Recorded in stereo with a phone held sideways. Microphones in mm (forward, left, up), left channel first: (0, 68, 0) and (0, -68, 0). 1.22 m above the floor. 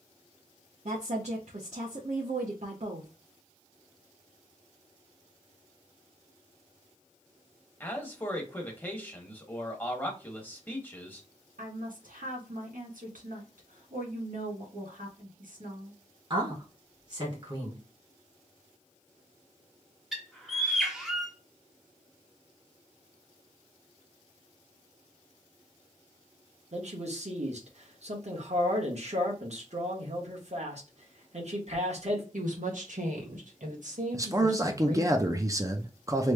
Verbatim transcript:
That subject was tacitly avoided by both. As for equivocations or oraculous speeches... I must have my answer tonight, or you know what will happen, he snarled. Ah, said the Queen. Then she was seized. Something hard and sharp and strong held her fast, and she passed head... He was much changed, and it seemed... As far as I can gather, he said, coughing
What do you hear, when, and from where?
0.8 s a woman speaking: 55° right (ahead or behind), 0.9 m
7.8 s a man speaking: 15° left (ahead or behind), 1.1 m
11.6 s a woman speaking: 80° right, 1.6 m
16.3 s a woman speaking: 35° right (ahead or behind), 1.7 m
20.1 s a bird: 5° right (ahead or behind), 0.9 m
26.7 s a man speaking: 55° right (ahead or behind), 1.2 m
32.3 s a woman speaking: 65° right (ahead or behind), 1.3 m
34.1 s a man speaking: 25° right (ahead or behind), 0.6 m